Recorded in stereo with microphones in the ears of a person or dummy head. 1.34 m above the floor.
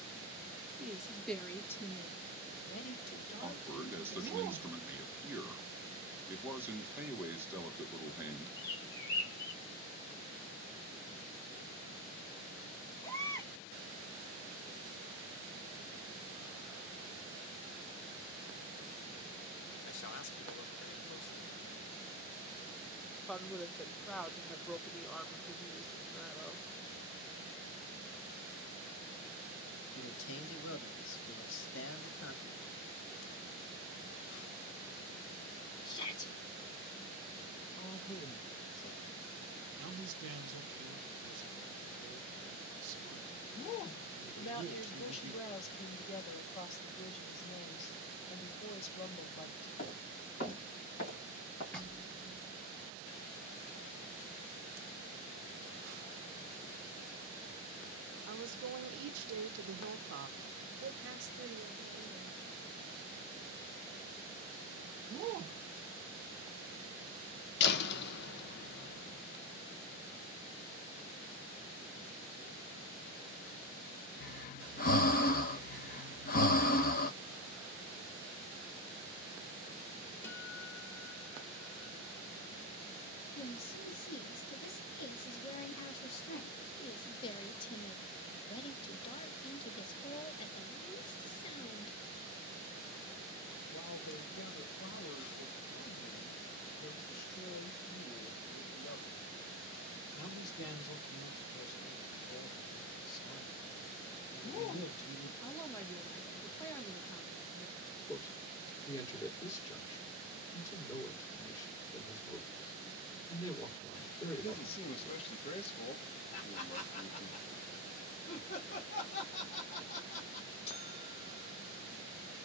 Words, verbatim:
He is very timid, ready to dart. Awkward as the new instrument may appear, it was in Feiwei's delicate little hands. I shall ask you to look very closely. Fun would have been proud to have broken the arm of his newest Mallow. In the tame wilderness will stand the conqueror. Shit! Oh, hold on. Now this damsel came because of the Now his bushy brows came together across the bridge of his nose, and his voice rumbled like I was going each day to the hilltop. They passed through every day. Ooh. When Sue sees that his face is wearing out her strength, he is very timid, ready to dart into his hole at the least sound. While they gather flowers with one hand, they destroy fuel with the other. Now this damsel came into Cressida and told her, smiling, that if Ooh. he lived, he would... How long are you in Ireland? Why are we in contact yet? Quote, he entered at this juncture and took no explanation from his voters. And they walked on very He doesn't seem especially graceful, remarked Lucy.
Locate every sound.
0.8 s a woman speaking: 10° right (ahead or behind), 1.3 m; by 4.4 s 60° left (ahead or behind), 2 m
3.4 s a man speaking: 10° right (ahead or behind), 1.4 m
8.6 s a bird: 20° left (ahead or behind), 2.5 m
13.0 s a baby crying: 15° left (ahead or behind), 1.0 m
19.8 s a man speaking: 75° left (ahead or behind), 0.7 m
23.3 s a woman speaking: centre (ahead or behind), 0.7 m
29.9 s a man speaking: 70° left (ahead or behind), 1.3 m
35.9 s a shout: 25° left (ahead or behind), 3.5 m
37.8 s a man speaking: 25° left (ahead or behind), 1.0 m
39.8 s a man speaking: 75° right (ahead or behind), 1.4 m
44.4 s a woman speaking: 35° left (ahead or behind), 3.5 m
49.8 s footsteps: 40° left (ahead or behind), 4 m; by 51.6 s 45° left (ahead or behind), 2.5 m
51.7 s knocking: 5° left (ahead or behind), 2.5 m
58.3 s a woman speaking: 70° right (ahead or behind), 0.7 m
60.8 s a woman speaking: 65° right (ahead or behind), 1.1 m
67.6 s a door slam: 60° left (ahead or behind), 0.9 m
74.2 s breathing: 50° left (ahead or behind), 0.8 m
80.2 s a guitar: 10° left (ahead or behind), 1.1 m
83.3 s a woman speaking: 60° left (ahead or behind), 2.0 m
86.8 s a woman speaking: 25° left (ahead or behind), 0.6 m
93.7 s a man speaking: 65° left (ahead or behind), 1.3 m
100.1 s a man speaking: 15° left (ahead or behind), 3 m
105.4 s a woman speaking: 15° left (ahead or behind), 1.5 m
108.1 s a man speaking: 15° left (ahead or behind), 3.5 m
114.4 s a man speaking: 35° left (ahead or behind), 1.0 m
116.3 s laughter: 40° left (ahead or behind), 2.0 m
120.7 s a buzzer: 35° left (ahead or behind), 2.5 m